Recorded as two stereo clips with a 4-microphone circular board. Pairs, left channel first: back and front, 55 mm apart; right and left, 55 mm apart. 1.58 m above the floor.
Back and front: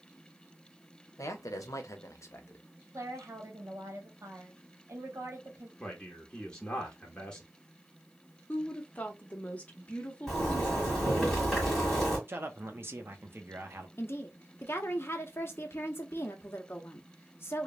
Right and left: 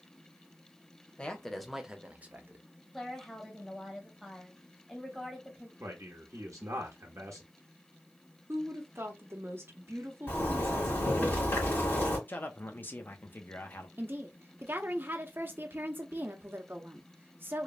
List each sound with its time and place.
1.2 s a man speaking: 160° right, 0.7 m; by 2.6 s 140° left, 0.8 m
2.9 s a woman speaking: straight ahead, 0.9 m
5.8 s a man speaking: 105° left, 0.7 m
8.5 s a woman speaking: 120° left, 0.8 m
10.3 s a zipper: 90° right, 1.8 m
12.3 s a man speaking: 40° right, 0.6 m
14.0 s a woman speaking: 140° left, 0.7 m